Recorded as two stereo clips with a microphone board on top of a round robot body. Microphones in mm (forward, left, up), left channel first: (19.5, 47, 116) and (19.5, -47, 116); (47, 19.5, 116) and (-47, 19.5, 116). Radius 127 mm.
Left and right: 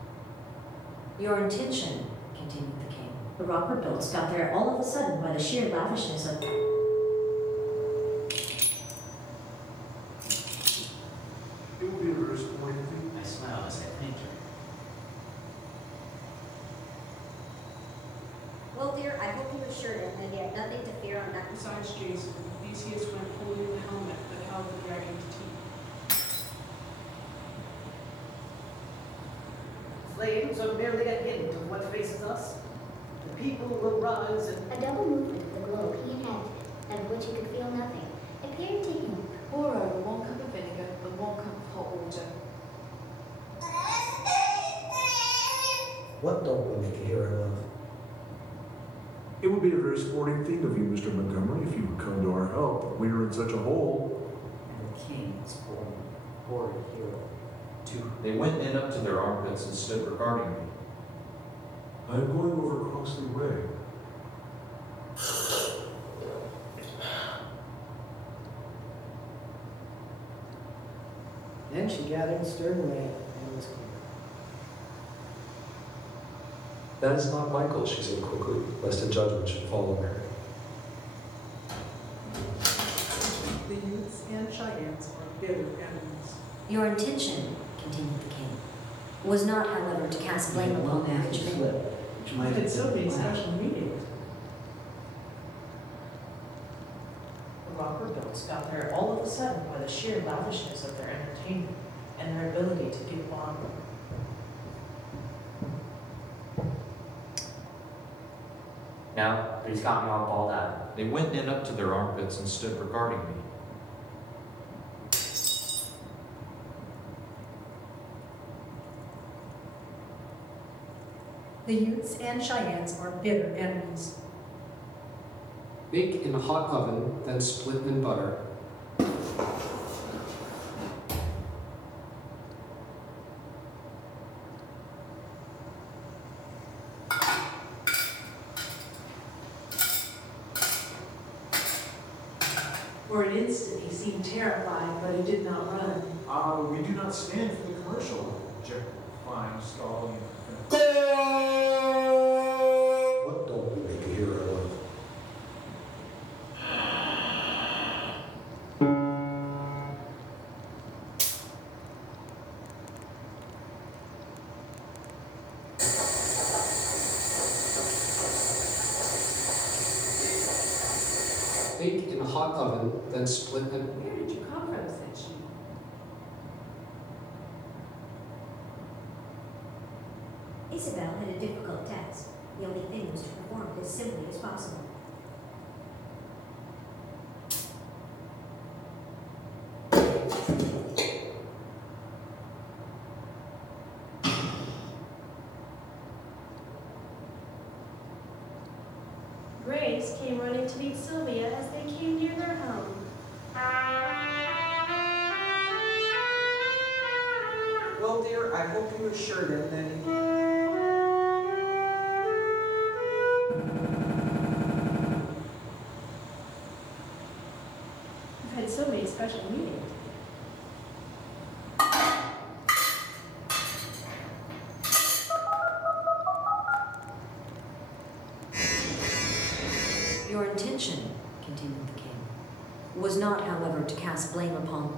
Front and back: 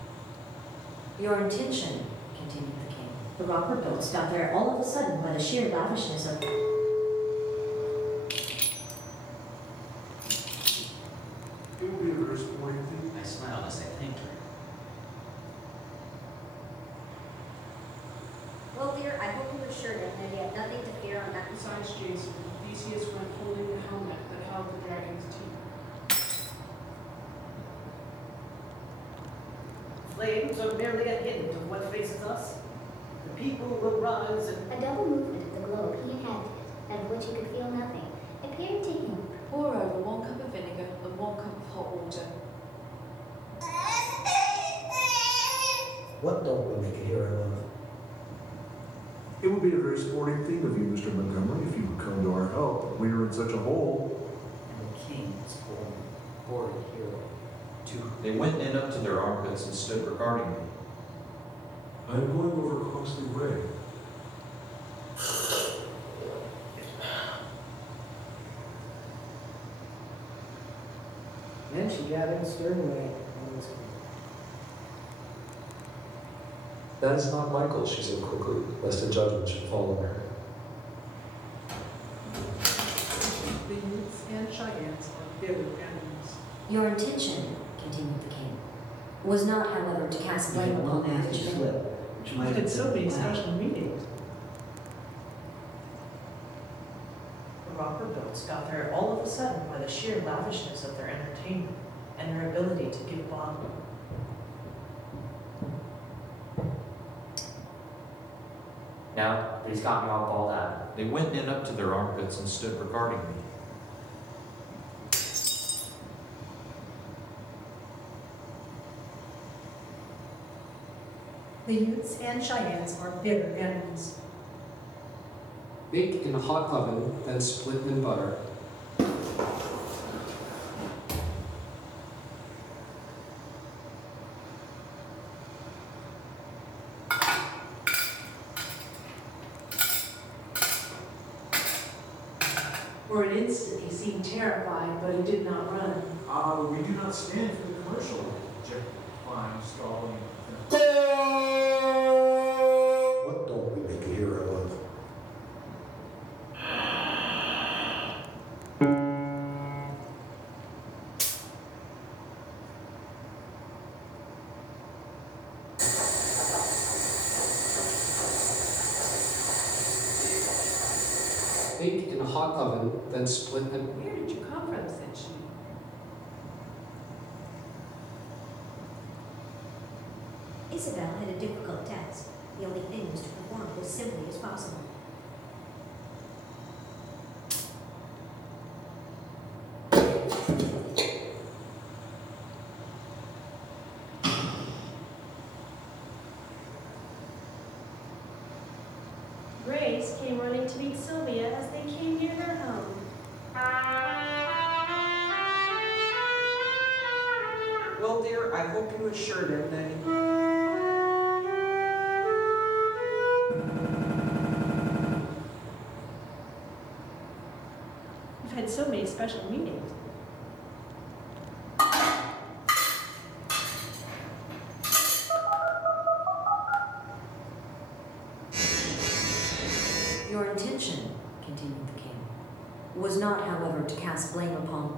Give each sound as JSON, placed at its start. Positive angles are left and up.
{"t": 1.2, "sound": "a woman speaking", "azimuth_deg": 55, "distance_m": 1.6}
{"t": 3.4, "sound": "a woman speaking", "azimuth_deg": 175, "distance_m": 1.4}
{"t": 6.4, "sound": "a clink", "azimuth_deg": 95, "distance_m": 0.9}
{"t": 8.3, "sound": "keys jangling", "azimuth_deg": -60, "distance_m": 0.5}
{"t": 11.8, "sound": "a man speaking", "azimuth_deg": 40, "distance_m": 1.4}
{"t": 13.1, "sound": "a man speaking", "azimuth_deg": 80, "distance_m": 1.1}
{"t": 18.7, "sound": "a woman speaking", "azimuth_deg": -135, "distance_m": 0.9}
{"t": 21.5, "sound": "a woman speaking", "azimuth_deg": 170, "distance_m": 1.7}
{"t": 26.1, "sound": "keys jangling", "azimuth_deg": 80, "distance_m": 0.6}
{"t": 30.0, "sound": "a man speaking", "azimuth_deg": 55, "distance_m": 1.0}
{"t": 34.7, "sound": "a woman speaking", "azimuth_deg": 50, "distance_m": 1.2}
{"t": 39.5, "sound": "a woman speaking", "azimuth_deg": 100, "distance_m": 1.8}
{"t": 43.6, "sound": "a baby crying", "azimuth_deg": 85, "distance_m": 1.0}
{"t": 46.2, "sound": "a man speaking", "azimuth_deg": 50, "distance_m": 1.3}
{"t": 49.4, "sound": "a man speaking", "azimuth_deg": -15, "distance_m": 1.2}
{"t": 54.7, "sound": "a man speaking", "azimuth_deg": -120, "distance_m": 1.1}
{"t": 58.2, "sound": "a man speaking", "azimuth_deg": 100, "distance_m": 1.2}
{"t": 62.1, "sound": "a man speaking", "azimuth_deg": 80, "distance_m": 1.9}
{"t": 65.2, "sound": "a gasp", "azimuth_deg": 115, "distance_m": 1.7}
{"t": 71.7, "sound": "a man speaking", "azimuth_deg": 10, "distance_m": 1.6}
{"t": 77.0, "sound": "a man speaking", "azimuth_deg": 165, "distance_m": 1.1}
{"t": 81.7, "sound": "a cupboard door", "azimuth_deg": 105, "distance_m": 1.1}
{"t": 83.7, "sound": "a woman speaking", "azimuth_deg": -120, "distance_m": 0.9}
{"t": 86.7, "sound": "a woman speaking", "azimuth_deg": 180, "distance_m": 1.1}
{"t": 90.5, "sound": "a man speaking", "azimuth_deg": 75, "distance_m": 1.8}
{"t": 92.4, "sound": "a woman speaking", "azimuth_deg": 95, "distance_m": 1.5}
{"t": 97.7, "sound": "a woman speaking", "azimuth_deg": 110, "distance_m": 1.7}
{"t": 103.6, "sound": "footsteps", "azimuth_deg": 25, "distance_m": 0.6}
{"t": 107.4, "sound": "a clink", "azimuth_deg": -5, "distance_m": 0.5}
{"t": 109.1, "sound": "a man speaking", "azimuth_deg": 140, "distance_m": 1.8}
{"t": 111.0, "sound": "a man speaking", "azimuth_deg": 30, "distance_m": 0.9}
{"t": 115.1, "sound": "dishes clattering", "azimuth_deg": -80, "distance_m": 1.0}
{"t": 121.7, "sound": "a woman speaking", "azimuth_deg": -5, "distance_m": 1.1}
{"t": 125.9, "sound": "a man speaking", "azimuth_deg": -35, "distance_m": 1.0}
{"t": 129.0, "sound": "running footsteps", "azimuth_deg": -160, "distance_m": 0.6}
{"t": 131.1, "sound": "a thud", "azimuth_deg": 95, "distance_m": 1.5}
{"t": 137.1, "sound": "dishes clattering", "azimuth_deg": 105, "distance_m": 0.7}
{"t": 143.1, "sound": "a woman speaking", "azimuth_deg": 125, "distance_m": 1.6}
{"t": 146.3, "sound": "a man speaking", "azimuth_deg": 180, "distance_m": 1.5}
{"t": 150.7, "sound": "a shout", "azimuth_deg": 165, "distance_m": 1.6}
{"t": 153.2, "sound": "a man speaking", "azimuth_deg": -140, "distance_m": 1.1}
{"t": 156.5, "sound": "breathing", "azimuth_deg": 110, "distance_m": 0.7}
{"t": 158.8, "sound": "a piano", "azimuth_deg": 80, "distance_m": 0.6}
{"t": 161.2, "sound": "a dropped coin", "azimuth_deg": -90, "distance_m": 0.6}
{"t": 165.8, "sound": "boiling", "azimuth_deg": 125, "distance_m": 1.9}
{"t": 171.8, "sound": "a man speaking", "azimuth_deg": 60, "distance_m": 1.6}
{"t": 173.9, "sound": "a woman speaking", "azimuth_deg": 85, "distance_m": 1.3}
{"t": 180.7, "sound": "a woman speaking", "azimuth_deg": 90, "distance_m": 1.1}
{"t": 187.5, "sound": "a dropped coin", "azimuth_deg": 80, "distance_m": 0.6}
{"t": 189.9, "sound": "a thud", "azimuth_deg": 140, "distance_m": 0.6}
{"t": 194.2, "sound": "an explosion", "azimuth_deg": 135, "distance_m": 0.7}
{"t": 199.6, "sound": "a woman speaking", "azimuth_deg": 55, "distance_m": 1.7}
{"t": 203.5, "sound": "a trumpet", "azimuth_deg": 80, "distance_m": 1.7}
{"t": 208.0, "sound": "a woman speaking", "azimuth_deg": -100, "distance_m": 1.0}
{"t": 210.0, "sound": "a flute", "azimuth_deg": 120, "distance_m": 1.3}
{"t": 213.5, "sound": "a gunshot", "azimuth_deg": 50, "distance_m": 1.8}
{"t": 218.4, "sound": "a woman speaking", "azimuth_deg": 85, "distance_m": 0.8}
{"t": 221.8, "sound": "dishes clattering", "azimuth_deg": 45, "distance_m": 1.6}
{"t": 225.3, "sound": "a phone buzzing", "azimuth_deg": 165, "distance_m": 0.5}
{"t": 230.3, "sound": "a woman speaking", "azimuth_deg": 10, "distance_m": 0.9}